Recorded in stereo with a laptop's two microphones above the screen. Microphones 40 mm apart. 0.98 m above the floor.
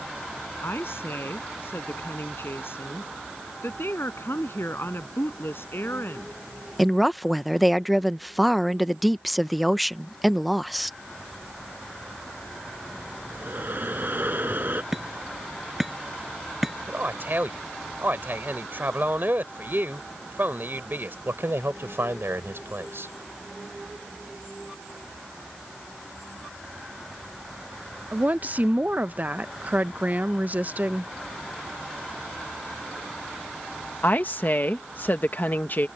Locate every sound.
0.6 s a woman speaking: 70° left (ahead or behind)
6.8 s a woman speaking: centre (ahead or behind)
13.3 s breathing: 55° right (ahead or behind)
14.9 s hammering: 10° right (ahead or behind)
16.9 s a man speaking: 55° right (ahead or behind)
21.2 s a man speaking: 85° right
28.1 s a woman speaking: 45° right (ahead or behind)
34.0 s a woman speaking: 50° left (ahead or behind)